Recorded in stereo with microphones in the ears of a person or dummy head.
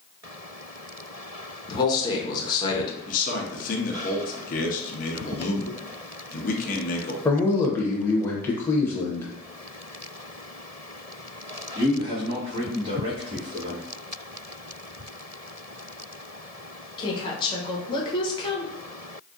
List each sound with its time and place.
1.7 s a man speaking: 20° left (ahead or behind), 0.9 m
3.1 s a man speaking: 45° left (ahead or behind), 0.8 m
7.2 s a man speaking: 15° left (ahead or behind), 0.7 m
11.8 s a man speaking: 35° right (ahead or behind), 1.3 m
17.0 s a woman speaking: 25° left (ahead or behind), 0.9 m